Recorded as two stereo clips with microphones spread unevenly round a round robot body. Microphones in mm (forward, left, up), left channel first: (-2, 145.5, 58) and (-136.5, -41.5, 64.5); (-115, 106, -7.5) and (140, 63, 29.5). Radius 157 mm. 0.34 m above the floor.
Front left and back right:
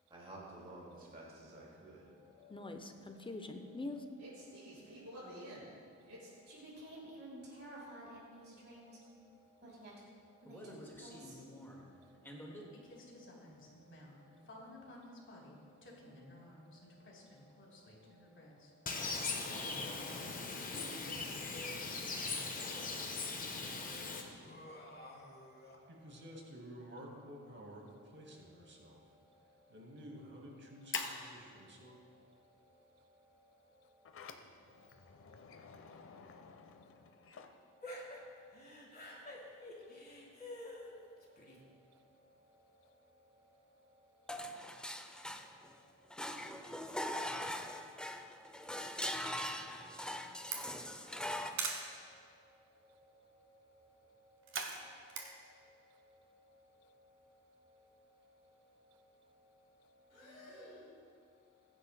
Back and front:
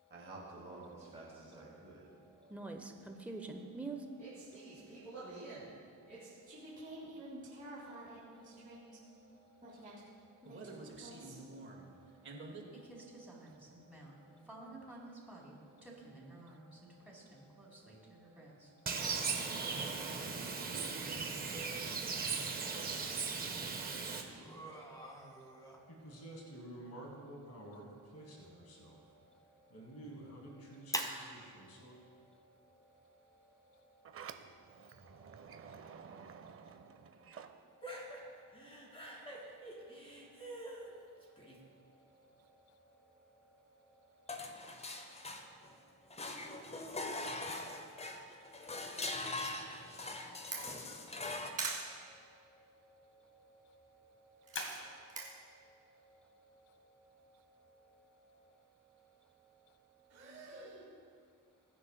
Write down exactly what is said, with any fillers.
I hopped along as fast as I could. Noise, confusion, music. It's these people of the inn. It's... She became even terrified at these dreams, but yet... The weather was exceedingly warm, and the little... He kissed his eyes, and Mal, falling upon his body, took him in her arms and pressed him closely to her breast. He possessed a remarkable power of placing herself, and knew how to choose her position It's pretty.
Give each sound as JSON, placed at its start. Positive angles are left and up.
{"t": 0.1, "sound": "a man speaking", "azimuth_deg": -60, "distance_m": 2.0}
{"t": 2.5, "sound": "a woman speaking", "azimuth_deg": 85, "distance_m": 0.8}
{"t": 4.2, "sound": "a man speaking", "azimuth_deg": -105, "distance_m": 4.5}
{"t": 6.5, "sound": "a woman speaking", "azimuth_deg": -75, "distance_m": 3.0}
{"t": 10.4, "sound": "a man speaking", "azimuth_deg": -20, "distance_m": 1.6}
{"t": 12.7, "sound": "a woman speaking", "azimuth_deg": 80, "distance_m": 3.0}
{"t": 18.9, "sound": "a bird", "azimuth_deg": 35, "distance_m": 1.2}
{"t": 24.3, "sound": "laughter", "azimuth_deg": 95, "distance_m": 3.0}
{"t": 25.9, "sound": "a man speaking", "azimuth_deg": -160, "distance_m": 2.0}
{"t": 30.9, "sound": "breaking glass", "azimuth_deg": 90, "distance_m": 1.2}
{"t": 34.0, "sound": "a sliding door", "azimuth_deg": 30, "distance_m": 0.7}
{"t": 37.8, "sound": "laughter", "azimuth_deg": 100, "distance_m": 3.5}
{"t": 44.3, "sound": "dishes clattering", "azimuth_deg": 135, "distance_m": 0.8}
{"t": 50.5, "sound": "a camera shutter", "azimuth_deg": -80, "distance_m": 0.9}
{"t": 54.5, "sound": "breaking glass", "azimuth_deg": -150, "distance_m": 1.4}
{"t": 60.1, "sound": "breathing", "azimuth_deg": 5, "distance_m": 3.0}